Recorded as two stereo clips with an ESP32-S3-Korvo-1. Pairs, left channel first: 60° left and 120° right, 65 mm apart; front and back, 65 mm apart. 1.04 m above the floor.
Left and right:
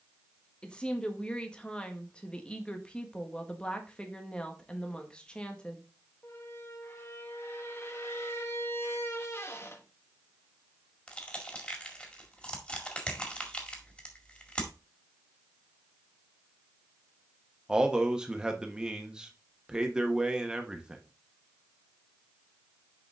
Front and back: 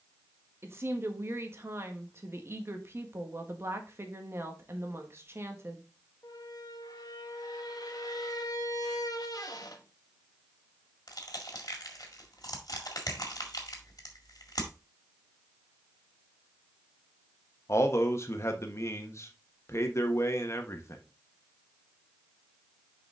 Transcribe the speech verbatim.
It seemed a weary time to the eager people while the black figure knelt and the monks chanted. All those who had the means paid their way in everything.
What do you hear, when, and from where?
0.6 s a woman speaking: 135° left, 1.4 m
6.2 s a squeak: 10° left, 1.1 m
11.1 s crushing: 15° right, 1.9 m
17.7 s a man speaking: 45° right, 1.2 m